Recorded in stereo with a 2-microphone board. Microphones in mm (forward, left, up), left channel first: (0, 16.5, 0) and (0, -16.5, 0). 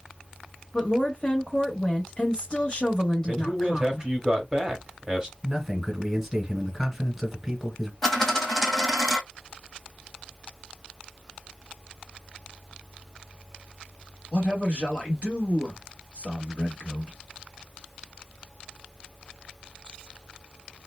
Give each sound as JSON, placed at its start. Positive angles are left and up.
{"t": 0.7, "sound": "a woman speaking", "side_deg": 25, "distance_m": 0.9}
{"t": 3.2, "sound": "a man speaking", "side_deg": -15, "distance_m": 1.0}
{"t": 5.4, "sound": "a man speaking", "side_deg": 0, "distance_m": 1.4}
{"t": 8.0, "sound": "a dropped coin", "side_deg": 10, "distance_m": 0.8}
{"t": 14.3, "sound": "a man speaking", "side_deg": 30, "distance_m": 1.0}